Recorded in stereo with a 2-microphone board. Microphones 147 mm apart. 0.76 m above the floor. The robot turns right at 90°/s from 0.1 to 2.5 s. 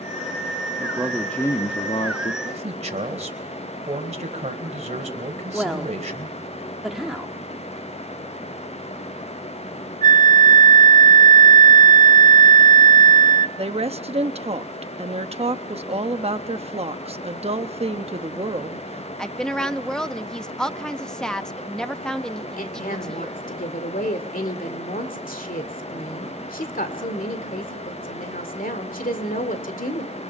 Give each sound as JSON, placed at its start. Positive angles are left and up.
{"t": 0.8, "sound": "a man speaking", "azimuth_deg": -35, "distance_m": 1.3}
{"t": 2.4, "sound": "a man speaking", "side_deg": -55, "distance_m": 3.5}
{"t": 5.5, "sound": "a woman speaking", "side_deg": 0, "distance_m": 2.0}
{"t": 10.0, "sound": "a flute", "side_deg": -55, "distance_m": 0.5}
{"t": 13.6, "sound": "a woman speaking", "side_deg": -45, "distance_m": 1.0}
{"t": 19.2, "sound": "a woman speaking", "side_deg": 5, "distance_m": 0.7}
{"t": 22.6, "sound": "a woman speaking", "side_deg": 70, "distance_m": 1.9}